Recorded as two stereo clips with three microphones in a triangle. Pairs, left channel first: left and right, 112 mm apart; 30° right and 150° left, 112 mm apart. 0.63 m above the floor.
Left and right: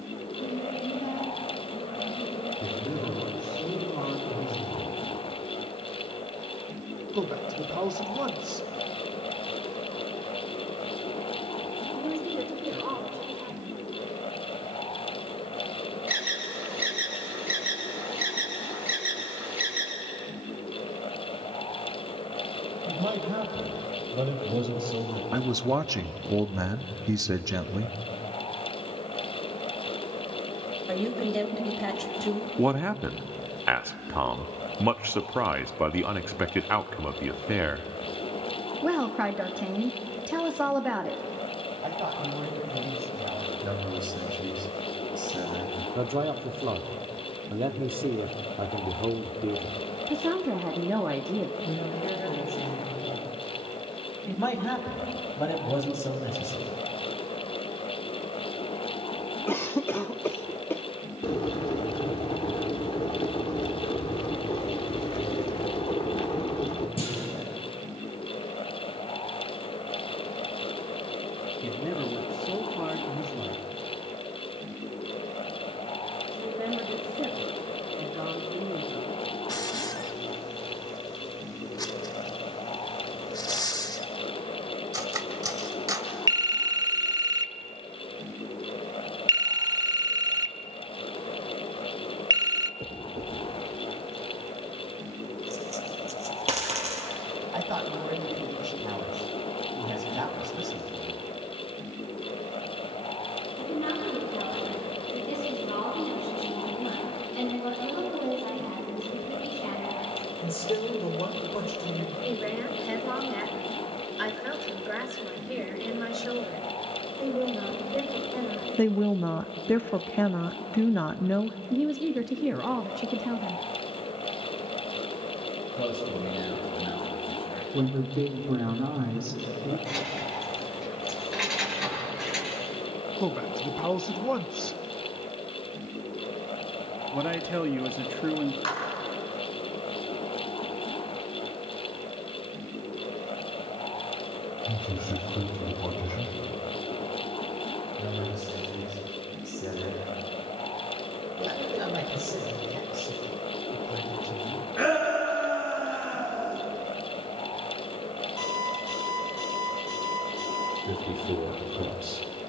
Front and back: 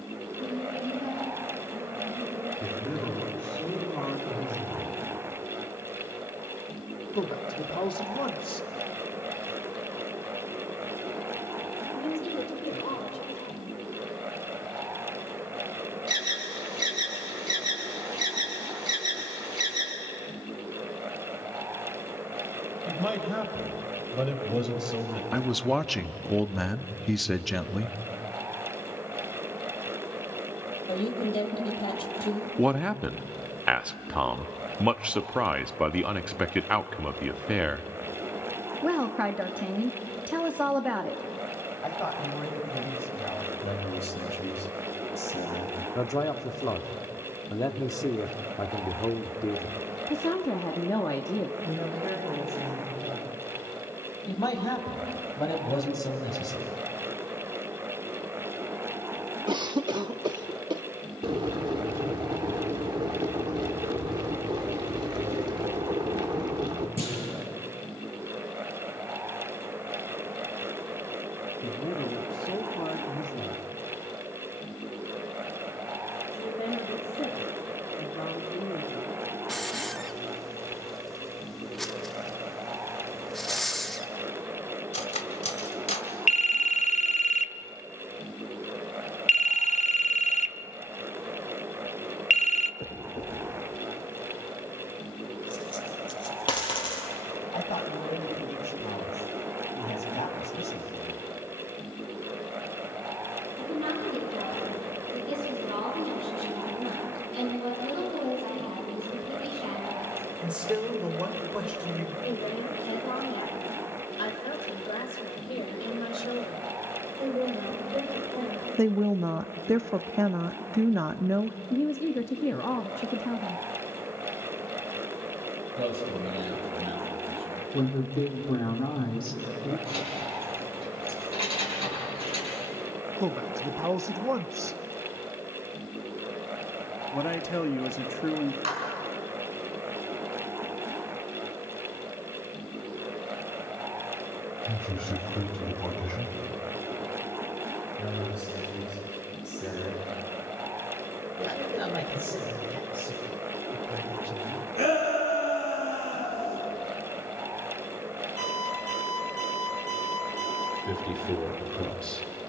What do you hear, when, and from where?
0.4 s a woman speaking: 115° left, 9 m
2.6 s a man speaking: 50° left, 7 m
7.2 s a man speaking: 50° right, 1.4 m
11.9 s a woman speaking: 25° right, 3 m
16.1 s an alarm: 160° right, 5.5 m
22.9 s a man speaking: 125° right, 2.5 m
25.3 s a man speaking: 120° right, 0.8 m
30.9 s a woman speaking: 5° left, 3 m
32.6 s a man speaking: 140° right, 0.6 m
38.8 s a woman speaking: 155° right, 1.2 m
41.8 s a man speaking: 95° right, 4 m
43.6 s a man speaking: 45° right, 3.5 m
46.0 s a man speaking: 85° right, 1.0 m
50.1 s a woman speaking: 50° right, 1.1 m
51.6 s a man speaking: 95° left, 10 m
54.3 s a man speaking: 25° left, 3 m
59.5 s a cough: 145° left, 0.7 m
61.2 s boiling: 115° left, 1.5 m
67.0 s a clunk: 120° left, 8.5 m
71.6 s a man speaking: 5° left, 1.1 m
76.3 s a woman speaking: 45° right, 1.3 m
79.5 s a hiss: 55° left, 0.7 m
84.9 s cutlery clinking: 35° right, 1.7 m
86.3 s a phone ringing: 35° right, 0.6 m
92.8 s a dropped coin: 75° right, 4.5 m
97.5 s a man speaking: 35° right, 4 m
103.6 s a woman speaking: 115° left, 8 m
110.4 s a man speaking: 70° left, 2.5 m
112.2 s a woman speaking: 5° left, 2 m
117.2 s a woman speaking: straight behind, 2.5 m
118.8 s a woman speaking: 135° left, 0.5 m
121.7 s a woman speaking: 5° right, 0.6 m
125.8 s a man speaking: 125° left, 4.5 m
127.7 s a woman speaking: 65° right, 1.7 m
129.8 s keys jangling: 175° right, 8 m
133.2 s a man speaking: 160° left, 0.6 m
137.1 s a man speaking: 45° right, 0.8 m
138.6 s a clap: 125° left, 7.5 m
144.7 s a man speaking: 50° left, 4.5 m
148.0 s a man speaking: 65° left, 7.5 m
151.4 s a man speaking: 140° right, 3 m
154.8 s a shout: 165° left, 8.5 m
158.4 s an alarm clock: 145° left, 6 m
160.9 s a man speaking: 110° right, 1.7 m